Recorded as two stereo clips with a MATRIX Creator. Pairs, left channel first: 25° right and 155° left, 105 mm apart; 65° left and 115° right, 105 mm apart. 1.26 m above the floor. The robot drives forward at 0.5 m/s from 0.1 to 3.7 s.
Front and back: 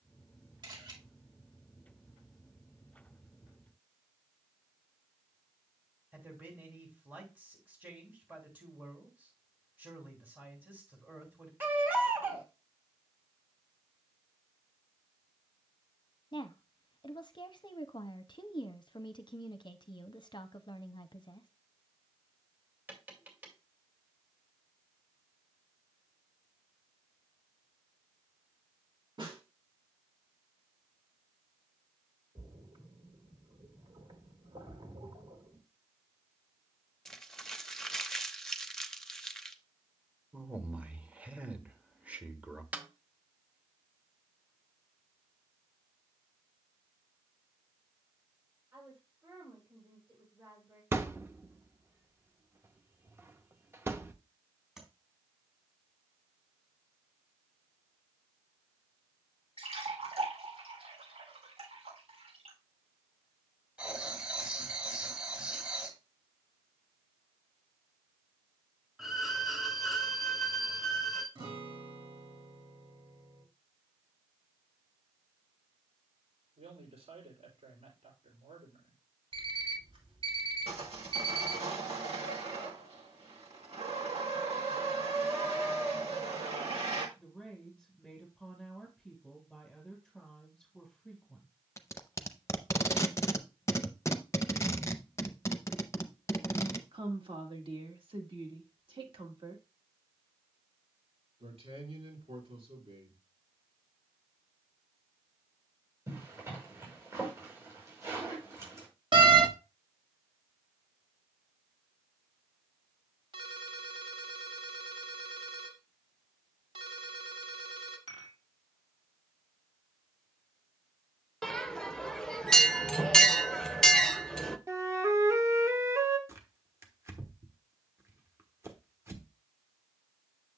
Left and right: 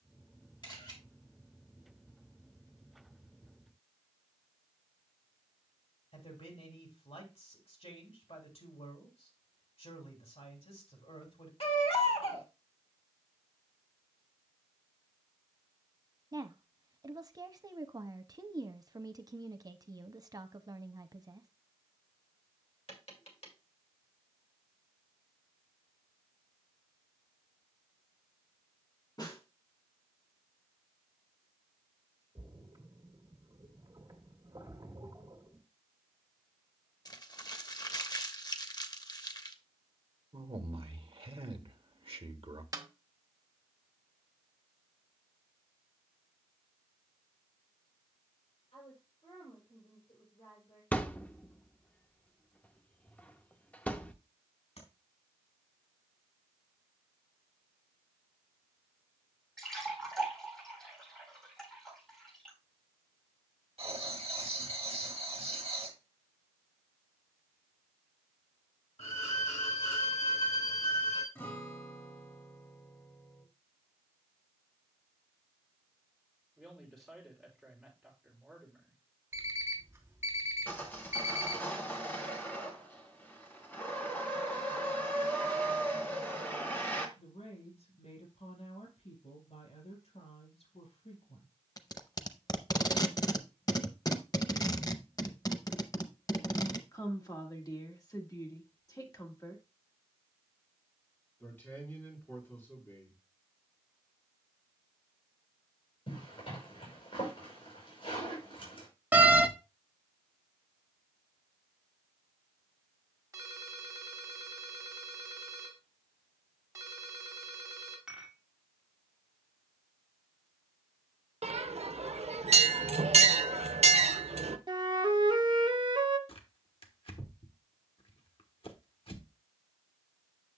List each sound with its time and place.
0.6 s a camera shutter: 115° left, 2.5 m
6.1 s a man speaking: 85° left, 3 m
11.6 s a baby crying: 90° left, 1.8 m
16.3 s a woman speaking: 60° right, 0.5 m
22.9 s tapping: 85° left, 2 m
29.2 s a snare drum: 115° left, 3.5 m
32.4 s a splash: 165° right, 1.8 m
37.0 s crumpling: 60° left, 0.8 m
40.3 s a man speaking: 130° right, 1.0 m
42.7 s a snare drum: 140° right, 0.7 m
48.7 s a woman speaking: 90° left, 5.5 m
50.9 s a thud: 125° left, 0.6 m
54.8 s tapping: 70° left, 4 m
59.6 s a splash: 150° left, 4 m
63.8 s writing: 125° right, 1.4 m
69.0 s a violin: 70° left, 1.8 m
71.3 s a guitar: 135° left, 1.7 m
76.6 s a man speaking: 160° left, 5 m
79.3 s an alarm clock: 175° right, 2.5 m
80.7 s sawing: 140° left, 1.8 m
87.2 s a woman speaking: 65° left, 5 m
91.8 s tape being pulled: 30° left, 0.6 m
96.9 s a woman speaking: 120° left, 1.7 m
101.4 s a man speaking: 140° left, 4 m
106.1 s a zipper: 95° left, 5 m
109.1 s a door slam: 175° left, 0.8 m
113.3 s a ringtone: 175° right, 2.5 m
118.1 s dishes clattering: 165° left, 2 m
121.4 s a bell: 105° right, 0.5 m
124.7 s a flute: 145° right, 0.7 m
126.3 s tearing paper: 95° left, 1.1 m